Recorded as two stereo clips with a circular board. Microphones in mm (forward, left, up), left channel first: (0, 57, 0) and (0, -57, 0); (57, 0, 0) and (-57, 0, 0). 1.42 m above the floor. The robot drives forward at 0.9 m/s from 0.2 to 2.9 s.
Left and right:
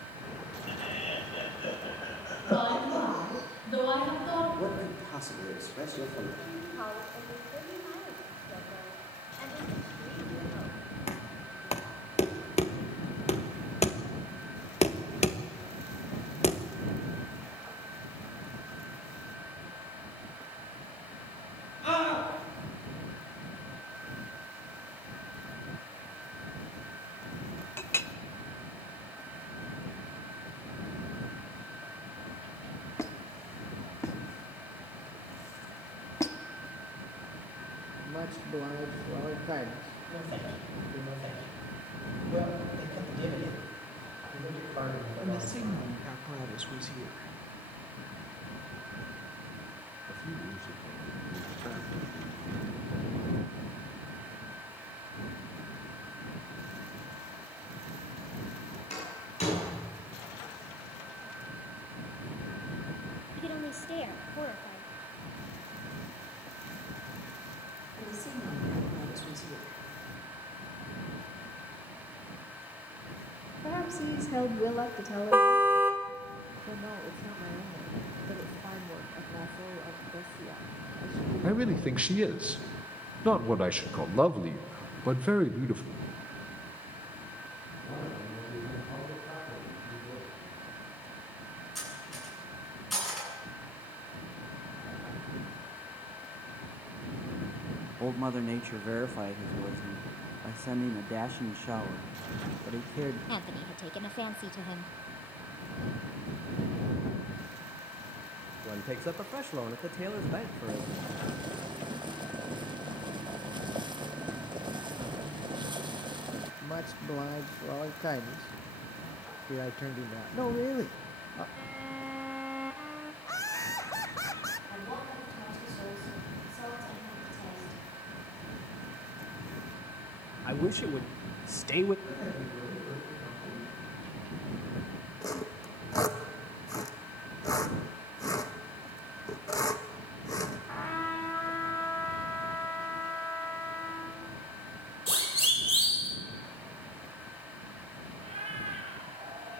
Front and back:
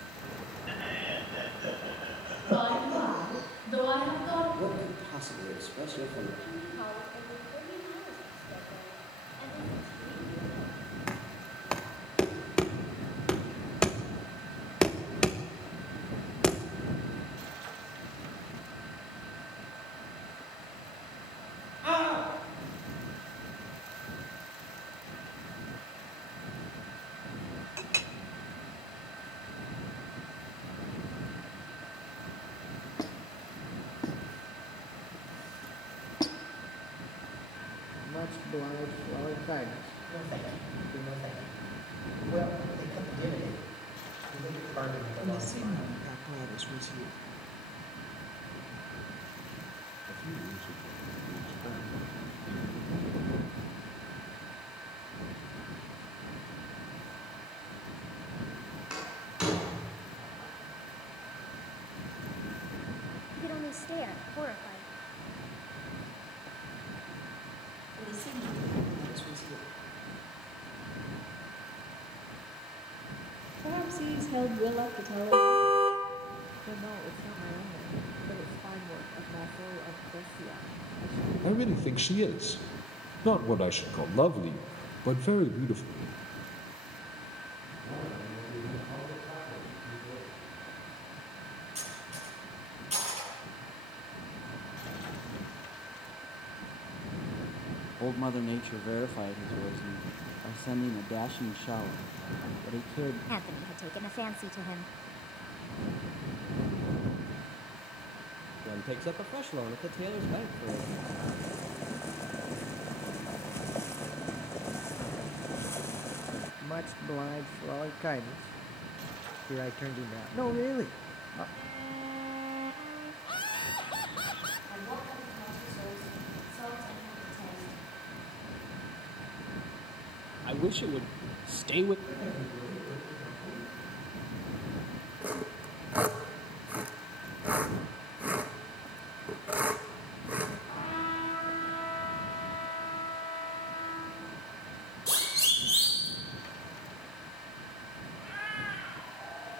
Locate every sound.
0.7 s laughter: 85° left, 1.0 m; by 3.5 s 155° left, 2 m
2.5 s a woman speaking: 45° left, 10 m; by 4.5 s 50° left, 9.5 m
4.6 s a man speaking: 155° left, 3.5 m
6.4 s a woman speaking: 20° left, 3.5 m
11.1 s knocking: 80° left, 1.4 m
21.8 s a scream: 105° left, 9 m
27.8 s a clink: 140° left, 0.5 m
33.0 s a squeak: 35° left, 1.2 m
38.0 s a man speaking: 45° right, 1.7 m
40.0 s a man speaking: 125° right, 7.5 m
45.2 s a woman speaking: 170° right, 1.6 m
50.1 s a man speaking: 25° left, 2.5 m
58.9 s a door slam: 95° left, 9.5 m
63.4 s a woman speaking: 65° left, 1.1 m
68.0 s a woman speaking: 150° left, 4 m
73.6 s a woman speaking: 155° left, 2.5 m
75.3 s a car horn: 160° right, 2 m
76.7 s a woman speaking: 135° right, 1.2 m
81.4 s a man speaking: 10° right, 1.2 m
87.8 s a man speaking: 130° left, 8.5 m
91.8 s cutlery clinking: straight behind, 9.5 m
98.0 s a man speaking: 25° right, 0.6 m
103.3 s a woman speaking: 60° left, 0.5 m
108.7 s a man speaking: 160° right, 0.8 m
110.7 s boiling: 60° right, 0.6 m
116.6 s a man speaking: 55° left, 0.5 m
121.6 s a violin: 170° right, 0.8 m
123.2 s laughter: 35° left, 0.5 m
124.7 s a woman speaking: 65° left, 9.5 m
130.4 s a man speaking: 150° left, 0.6 m
132.1 s a woman speaking: 150° left, 8.5 m
135.2 s sawing: 115° left, 1.0 m
140.7 s a trumpet: 20° left, 2.5 m
145.1 s a siren: 55° left, 6.5 m; by 146.1 s 65° left, 7 m
148.2 s a cat meowing: 95° right, 3 m